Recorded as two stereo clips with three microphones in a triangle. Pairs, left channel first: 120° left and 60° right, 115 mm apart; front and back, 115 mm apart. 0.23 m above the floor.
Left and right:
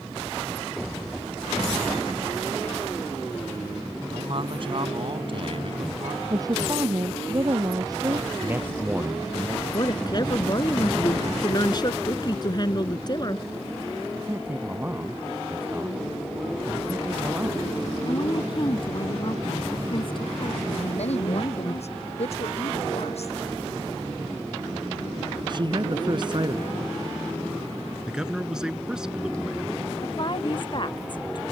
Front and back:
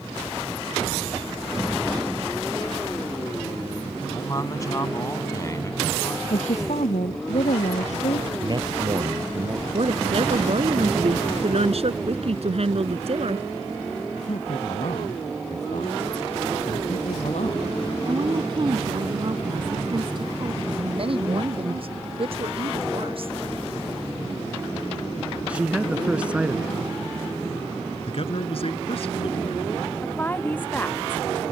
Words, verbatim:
I'm on the job all day. If you saw him, little monster. Next morning. What if Devil Burning you could unshut Ricky to handle the tiller? Can't take it alone. Many wonders which would be worse. She had the first sight of it. The governor was a merciful boy. Apply these facts to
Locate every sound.
4.1 s a man speaking: 50° right
6.3 s a woman speaking: 5° right
8.4 s a man speaking: 130° right
9.7 s a woman speaking: 165° left
14.2 s a man speaking: 10° left
18.1 s a woman speaking: 145° left
20.8 s a woman speaking: 145° left
25.5 s a man speaking: 100° right
28.1 s a man speaking: 25° left
30.0 s a woman speaking: 75° left